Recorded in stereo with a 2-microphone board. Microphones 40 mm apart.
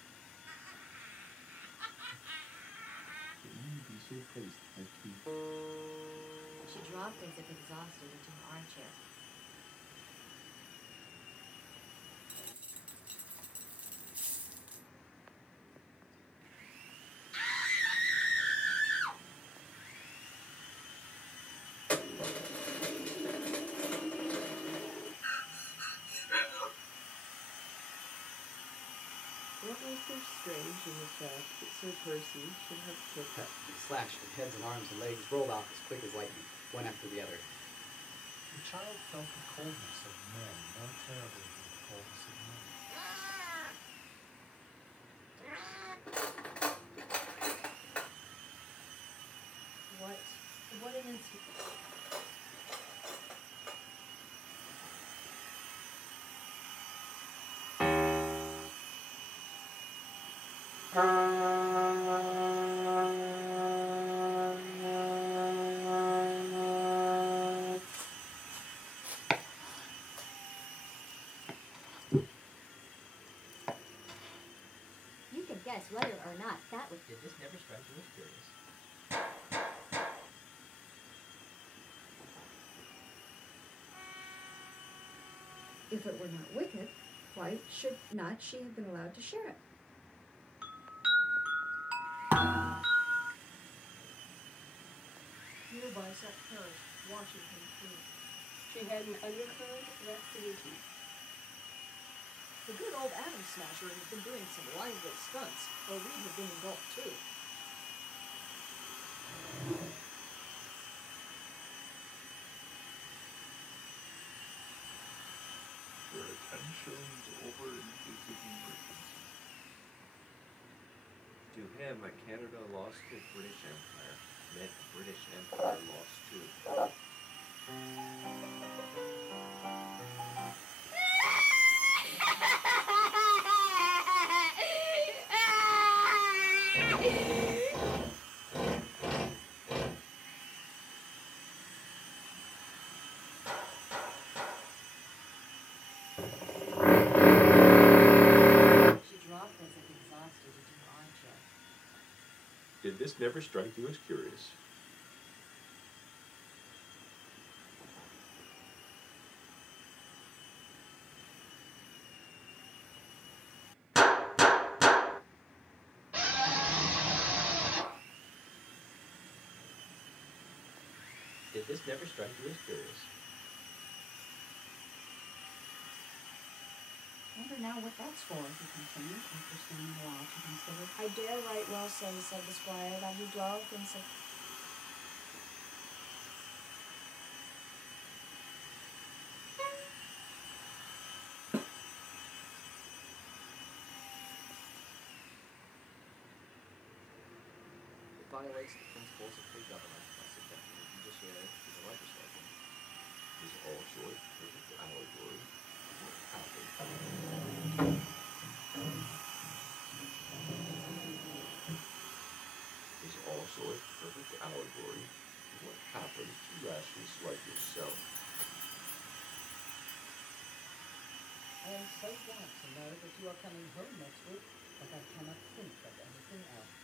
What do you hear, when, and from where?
0.5 s laughter: 65° right (ahead or behind), 2 m
3.4 s a man speaking: 10° right (ahead or behind), 1.3 m
5.3 s a guitar: 5° right (ahead or behind), 0.8 m
6.7 s a woman speaking: 30° right (ahead or behind), 1.0 m
12.3 s a dropped coin: 35° right (ahead or behind), 0.7 m
17.3 s a scream: 20° left (ahead or behind), 1.5 m
21.9 s keys jangling: 35° left (ahead or behind), 0.9 m
25.2 s breathing: 70° left (ahead or behind), 0.8 m
29.6 s a woman speaking: 20° left (ahead or behind), 0.8 m
33.3 s a man speaking: 25° left (ahead or behind), 0.9 m
38.5 s a man speaking: 50° right (ahead or behind), 2 m
42.9 s a cat meowing: 30° right (ahead or behind), 0.7 m
46.1 s cutlery clinking: 30° left (ahead or behind), 0.7 m
49.9 s a woman speaking: 50° right (ahead or behind), 2 m
51.5 s cutlery clinking: 15° right (ahead or behind), 1.0 m
57.8 s a piano: 5° right (ahead or behind), 1.4 m
60.9 s a trumpet: 60° right (ahead or behind), 1.8 m
67.9 s footsteps: 75° right (ahead or behind), 1.3 m; by 70.3 s 10° left (ahead or behind), 0.9 m
69.3 s chopping: 5° right (ahead or behind), 0.6 m
75.3 s a woman speaking: 20° left (ahead or behind), 0.8 m
77.1 s a man speaking: 30° right (ahead or behind), 2 m
79.1 s a gunshot: 85° right, 1.9 m
83.9 s a trumpet: 30° right (ahead or behind), 1.0 m
85.9 s a woman speaking: 40° right (ahead or behind), 1.0 m
90.6 s a chime: 30° right (ahead or behind), 1.5 m
92.3 s a thud: 75° right (ahead or behind), 0.9 m
95.7 s a woman speaking: 40° right (ahead or behind), 1.9 m
98.7 s a woman speaking: 55° left (ahead or behind), 1.4 m
102.7 s a woman speaking: 5° left (ahead or behind), 1.0 m
109.2 s a whoosh: 50° right (ahead or behind), 2.0 m
116.1 s a man speaking: 35° right (ahead or behind), 1.6 m
121.5 s a man speaking: 5° left (ahead or behind), 0.9 m
125.5 s a squeak: 65° left (ahead or behind), 0.5 m
127.7 s a piano: 25° right (ahead or behind), 1.0 m
130.9 s crying: 35° right (ahead or behind), 0.6 m
136.7 s a drill: centre (ahead or behind), 1.5 m
143.4 s a gunshot: 35° right (ahead or behind), 1.3 m
146.2 s a drill: 50° left (ahead or behind), 0.7 m
149.0 s a woman speaking: 55° right (ahead or behind), 2.0 m
152.8 s a man speaking: 5° left (ahead or behind), 0.8 m
163.9 s a gunshot: 10° right (ahead or behind), 0.7 m
166.1 s a scream: 45° right (ahead or behind), 1.9 m
171.5 s a man speaking: 25° right (ahead or behind), 0.9 m
177.3 s a woman speaking: 30° right (ahead or behind), 1.2 m
181.0 s a woman speaking: 15° right (ahead or behind), 0.9 m
189.6 s a violin: 25° left (ahead or behind), 0.9 m
191.5 s a snare drum: 65° right (ahead or behind), 0.7 m
198.2 s a man speaking: 15° right (ahead or behind), 0.8 m
203.4 s a man speaking: 35° left (ahead or behind), 1.4 m
206.8 s a sliding door: 45° left (ahead or behind), 1.0 m
213.0 s a man speaking: 20° right (ahead or behind), 1.0 m
217.6 s keys jangling: 70° right (ahead or behind), 1.8 m
221.6 s a man speaking: 25° left (ahead or behind), 1.5 m